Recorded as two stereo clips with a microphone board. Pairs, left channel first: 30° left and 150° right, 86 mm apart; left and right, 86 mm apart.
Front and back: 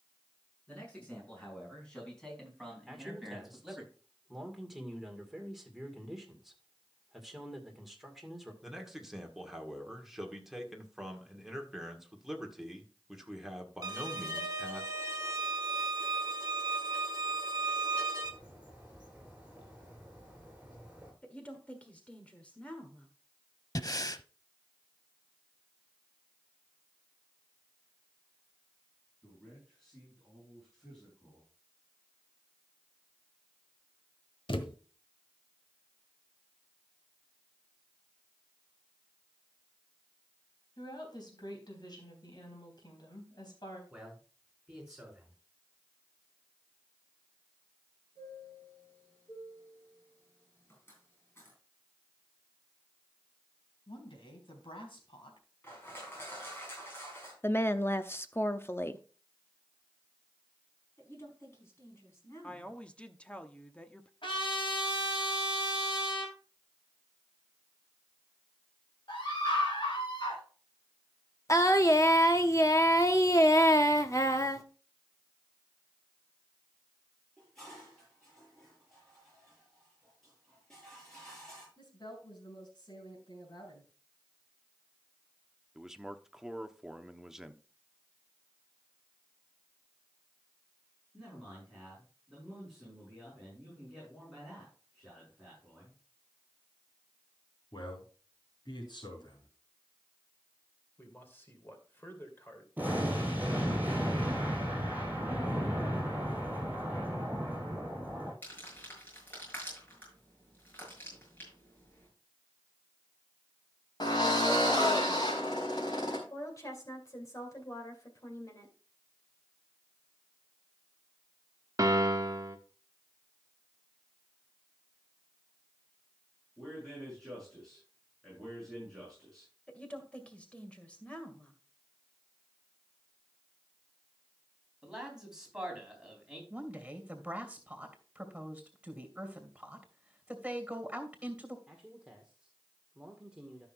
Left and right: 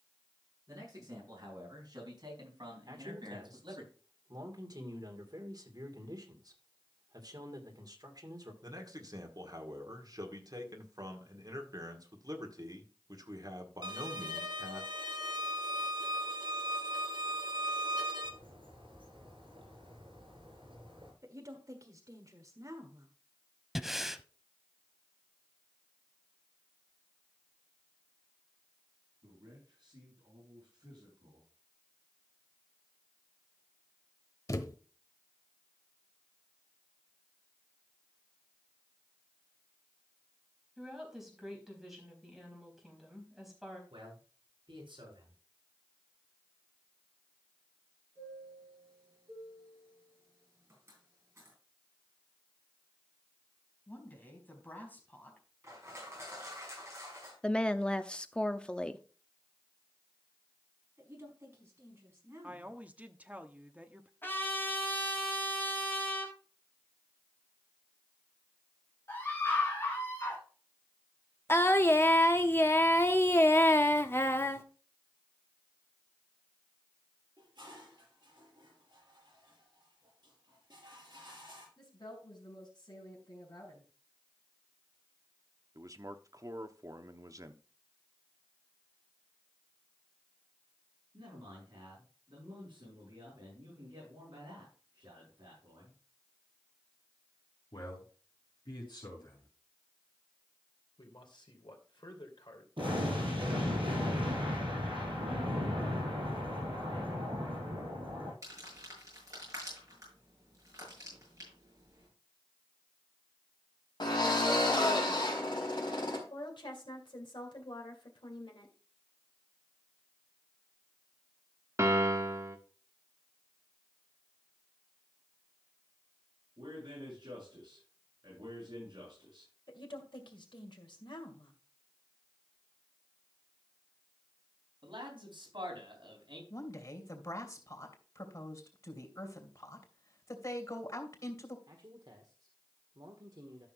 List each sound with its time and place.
0.7 s a man speaking: 45° right, 6 m; by 3.9 s 70° right, 3.5 m
2.9 s a man speaking: 65° right, 2 m
8.6 s a man speaking: 65° right, 1.7 m
13.8 s a violin: 110° right, 1.1 m
18.2 s a bird: 75° right, 4 m
21.2 s a woman speaking: 45° right, 1.4 m
23.8 s breathing: 5° right, 0.6 m
29.2 s a man speaking: 55° right, 5 m
34.5 s a thud: 40° left, 1.0 m
40.8 s a woman speaking: 5° right, 4 m
43.9 s a man speaking: 70° right, 6 m
48.1 s a chime: 30° right, 7.5 m
53.9 s a woman speaking: 20° left, 3.5 m
55.6 s crushing: 35° right, 5 m
57.4 s a woman speaking: 25° left, 0.6 m
61.0 s a woman speaking: 30° right, 5 m
62.4 s a woman speaking: 35° right, 0.9 m
64.2 s a trumpet: 25° left, 4 m
69.1 s a scream: 35° left, 2.5 m
71.5 s singing: 50° left, 0.8 m
77.4 s dishes clattering: 55° right, 8 m
81.8 s a woman speaking: 55° left, 4 m
85.8 s a man speaking: 70° right, 0.8 m
91.1 s a man speaking: 60° right, 6.5 m
97.7 s a man speaking: 65° left, 4 m
101.0 s a man speaking: 95° left, 2.5 m
102.8 s an explosion: 80° right, 6.5 m
108.4 s crumpling: 40° right, 7 m
114.0 s a drill: 60° left, 4 m
116.3 s a woman speaking: 80° left, 2.5 m
121.8 s a piano: 130° right, 1.2 m
126.6 s a man speaking: 55° right, 7.5 m
129.7 s a woman speaking: 105° left, 2 m
134.8 s a man speaking: 70° right, 4 m
136.5 s a woman speaking: 135° left, 3 m
141.7 s a man speaking: 75° right, 1.4 m